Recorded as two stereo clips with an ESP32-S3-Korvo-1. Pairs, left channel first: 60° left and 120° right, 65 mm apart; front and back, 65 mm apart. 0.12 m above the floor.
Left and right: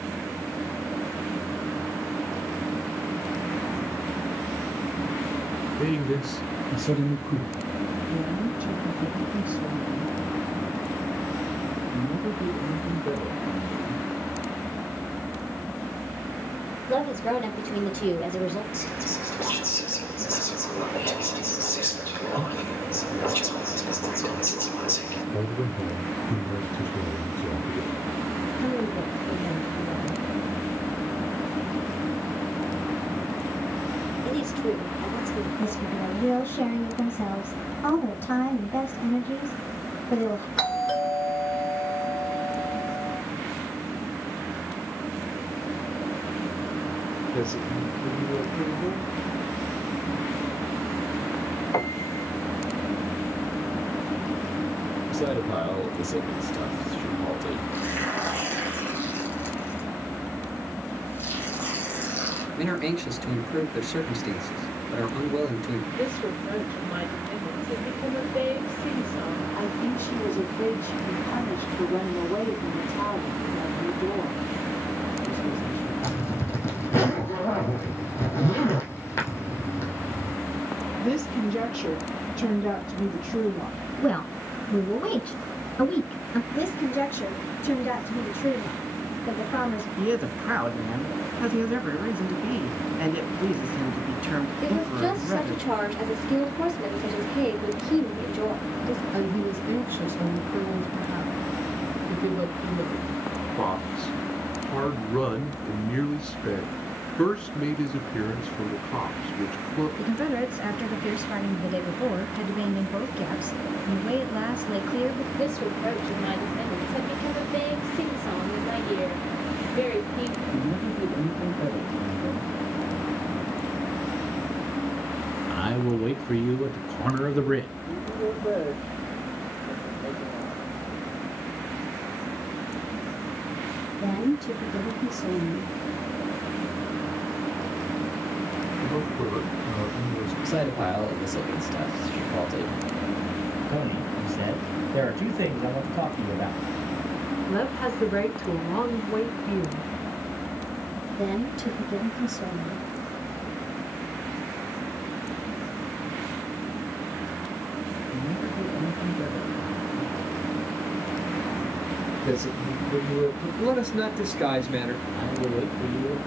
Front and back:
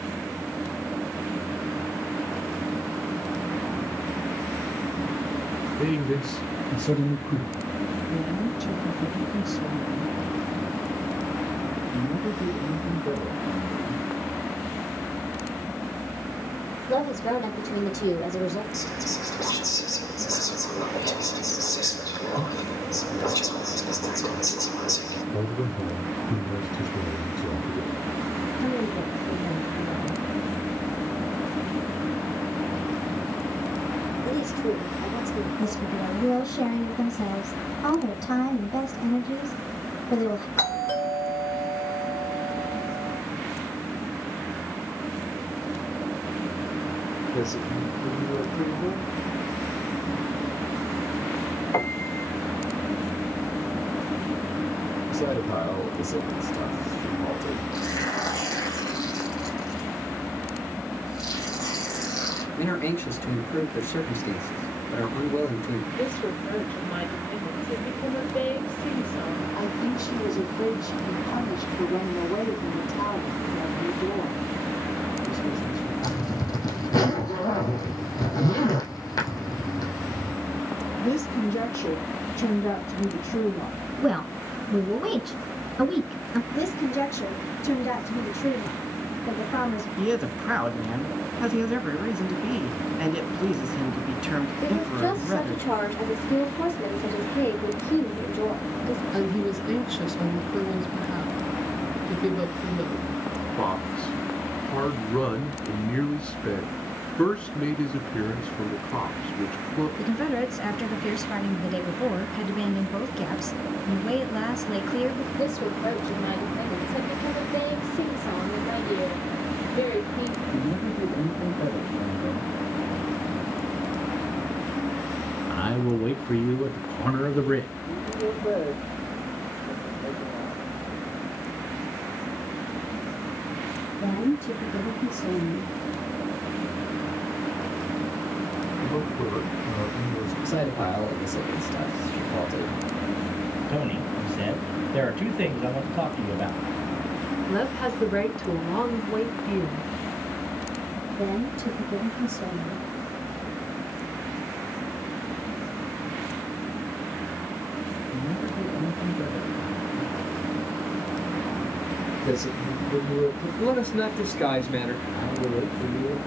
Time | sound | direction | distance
5.8 | a man speaking | 135° left | 1.1 m
8.1 | a woman speaking | 95° right | 1.4 m
11.9 | a man speaking | 35° right | 2.5 m
16.9 | a woman speaking | 10° right | 3 m
18.7 | whispering | 10° left | 3 m
25.3 | a man speaking | 5° left | 4 m
28.6 | a woman speaking | 15° left | 2.5 m
34.2 | a woman speaking | 20° right | 4 m
35.6 | a woman speaking | 5° left | 4.5 m
40.6 | a doorbell | 10° right | 2.5 m
47.3 | a man speaking | 10° right | 2.5 m
51.7 | a piano | 30° left | 0.7 m
55.1 | a man speaking | 30° right | 3.5 m
57.7 | tearing paper | 5° left | 4.5 m
62.6 | a man speaking | 35° right | 2 m
66.0 | a woman speaking | 50° right | 2.5 m
69.5 | a man speaking | straight ahead | 4 m
76.0 | a zipper | 10° left | 3 m
81.0 | a woman speaking | 25° right | 3 m
84.0 | a woman speaking | 100° left | 1.5 m
86.5 | a woman speaking | 15° left | 2.5 m
90.0 | a man speaking | 130° right | 1.1 m
94.6 | a woman speaking | 45° right | 2.5 m
99.1 | a woman speaking | 100° right | 1.7 m
103.3 | a man speaking | 15° left | 1.1 m
110.0 | a woman speaking | 75° right | 1.4 m
115.4 | a woman speaking | 10° right | 2.5 m
120.5 | a man speaking | 35° right | 2.5 m
125.5 | a man speaking | 20° right | 1.1 m
127.8 | a woman speaking | 20° right | 4 m
134.0 | a woman speaking | 30° right | 1.9 m
138.8 | a man speaking | 30° right | 4 m
140.4 | a man speaking | 35° right | 3 m
143.7 | a man speaking | 115° right | 2.5 m
147.5 | a woman speaking | 50° left | 1.1 m
151.2 | a woman speaking | 160° left | 1.7 m
158.1 | a man speaking | 75° right | 1.4 m
162.2 | a man speaking | 5° right | 2.5 m
163.6 | a man speaking | 60° right | 2 m
165.1 | a man speaking | 15° right | 3 m